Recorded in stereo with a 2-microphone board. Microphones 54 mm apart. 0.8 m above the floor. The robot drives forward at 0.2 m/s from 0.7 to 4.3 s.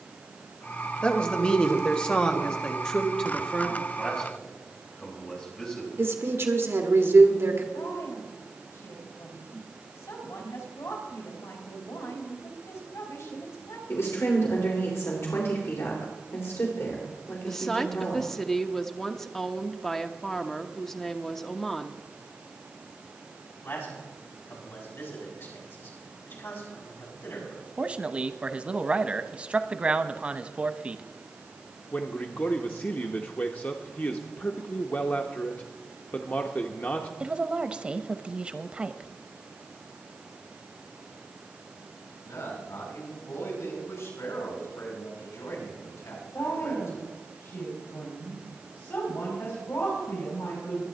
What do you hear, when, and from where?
1.0 s a man speaking: 20° left (ahead or behind), 1.2 m; by 3.9 s 15° left (ahead or behind), 1.6 m
4.0 s a man speaking: 20° left (ahead or behind), 5 m
6.0 s a woman speaking: 50° right (ahead or behind), 1.7 m
7.7 s a woman speaking: 80° left, 4 m
13.9 s a woman speaking: 55° left (ahead or behind), 2.5 m
17.5 s a woman speaking: 10° left (ahead or behind), 0.8 m
23.6 s a man speaking: 50° left (ahead or behind), 6.5 m
27.8 s a man speaking: 20° right (ahead or behind), 0.7 m
31.9 s a man speaking: 40° left (ahead or behind), 0.9 m
37.2 s a woman speaking: 20° right (ahead or behind), 0.7 m
42.2 s a man speaking: 80° left, 7.5 m
46.3 s a woman speaking: 65° left (ahead or behind), 5 m